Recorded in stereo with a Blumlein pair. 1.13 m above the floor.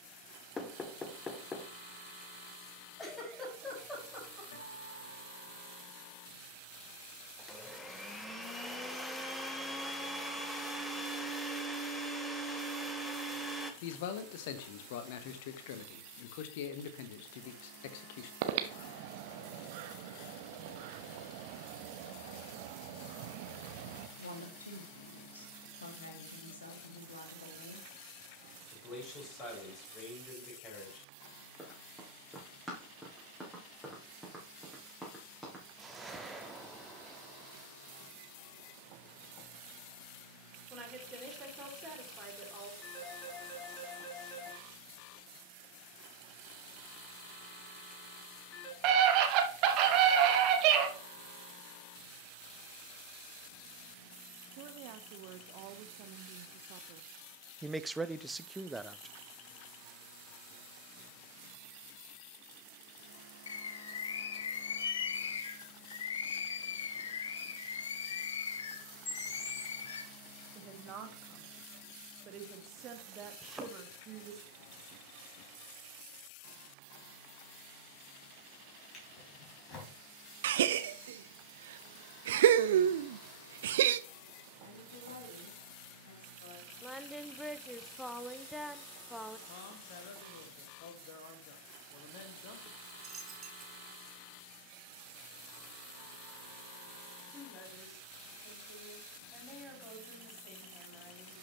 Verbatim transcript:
These violent dissensions brought matters to extremity and pushed the independents to the ex execution. The glacial silence reigned in the carriage. When I had finished, I felt satisfied that all Shortly afterwards, all was summoned into supper. He makes ready to secure that object. It had not come, but it had sent that shiver through the... London Bridge is falling down, falling. Tom sat up and held their arms up, while the men jumped. Two letters, and they are both in the same handwriting.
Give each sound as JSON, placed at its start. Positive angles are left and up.
{"t": 0.6, "sound": "knocking", "azimuth_deg": 20, "distance_m": 1.0}
{"t": 3.0, "sound": "a giggle", "azimuth_deg": 10, "distance_m": 6.0}
{"t": 4.5, "sound": "a guitar", "azimuth_deg": 55, "distance_m": 4.0}
{"t": 7.4, "sound": "a blender", "azimuth_deg": 5, "distance_m": 1.1}
{"t": 13.8, "sound": "a man speaking", "azimuth_deg": 50, "distance_m": 1.2}
{"t": 18.4, "sound": "breathing", "azimuth_deg": -50, "distance_m": 0.9}
{"t": 24.2, "sound": "a woman speaking", "azimuth_deg": 70, "distance_m": 2.0}
{"t": 28.7, "sound": "a man speaking", "azimuth_deg": 25, "distance_m": 6.0}
{"t": 31.6, "sound": "running footsteps", "azimuth_deg": 5, "distance_m": 4.0}
{"t": 35.8, "sound": "a whoosh", "azimuth_deg": -10, "distance_m": 1.2}
{"t": 40.7, "sound": "a woman speaking", "azimuth_deg": -10, "distance_m": 4.5}
{"t": 42.8, "sound": "a phone ringing", "azimuth_deg": 20, "distance_m": 5.5}
{"t": 48.8, "sound": "a scream", "azimuth_deg": -40, "distance_m": 1.9}
{"t": 54.5, "sound": "a woman speaking", "azimuth_deg": -45, "distance_m": 0.7}
{"t": 57.6, "sound": "a man speaking", "azimuth_deg": -5, "distance_m": 0.6}
{"t": 63.5, "sound": "a bird", "azimuth_deg": 65, "distance_m": 0.6}
{"t": 69.0, "sound": "a bird", "azimuth_deg": 40, "distance_m": 5.0}
{"t": 70.5, "sound": "a woman speaking", "azimuth_deg": -30, "distance_m": 1.8}
{"t": 73.4, "sound": "a thud", "azimuth_deg": -10, "distance_m": 1.5}
{"t": 78.9, "sound": "a drawer", "azimuth_deg": 30, "distance_m": 4.0}
{"t": 80.4, "sound": "a gasp", "azimuth_deg": -60, "distance_m": 0.5}
{"t": 84.6, "sound": "a woman speaking", "azimuth_deg": 70, "distance_m": 3.5}
{"t": 86.8, "sound": "singing", "azimuth_deg": 5, "distance_m": 0.6}
{"t": 89.5, "sound": "a man speaking", "azimuth_deg": 50, "distance_m": 1.8}
{"t": 92.9, "sound": "a dropped coin", "azimuth_deg": -30, "distance_m": 1.7}
{"t": 97.3, "sound": "a woman speaking", "azimuth_deg": 0, "distance_m": 6.0}